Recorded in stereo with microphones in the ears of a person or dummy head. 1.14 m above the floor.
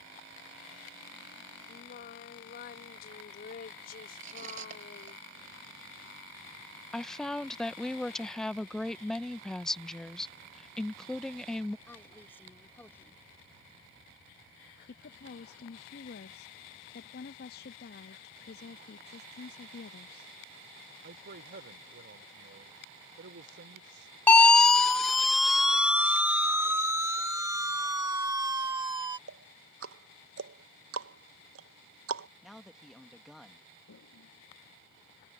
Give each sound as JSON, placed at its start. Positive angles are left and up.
{"t": 1.7, "sound": "singing", "side_deg": 50}
{"t": 4.2, "sound": "cutlery clinking", "side_deg": -45}
{"t": 6.9, "sound": "a woman speaking", "side_deg": 5}
{"t": 11.9, "sound": "a woman speaking", "side_deg": 10}
{"t": 14.9, "sound": "a woman speaking", "side_deg": 50}
{"t": 21.0, "sound": "a man speaking", "side_deg": -60}
{"t": 24.3, "sound": "a siren", "side_deg": 10}
{"t": 29.3, "sound": "ticking", "side_deg": -70}
{"t": 32.4, "sound": "a man speaking", "side_deg": 0}
{"t": 33.9, "sound": "a toilet flushing", "side_deg": 85}